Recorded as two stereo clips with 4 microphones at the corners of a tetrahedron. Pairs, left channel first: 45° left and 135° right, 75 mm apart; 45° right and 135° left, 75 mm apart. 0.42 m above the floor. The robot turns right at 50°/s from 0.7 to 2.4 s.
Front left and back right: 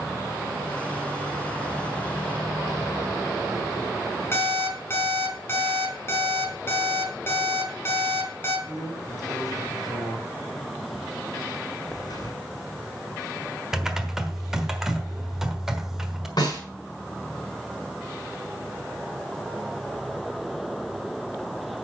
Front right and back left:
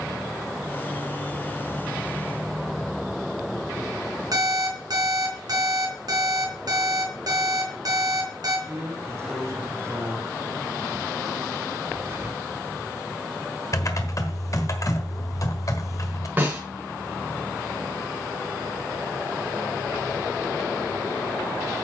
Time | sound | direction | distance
4.3 | an alarm clock | 105° left | 3 m
8.7 | a drawer | 80° left | 6 m
13.7 | typing on a keyboard | 50° right | 1.3 m
16.4 | a snare drum | 65° left | 5.5 m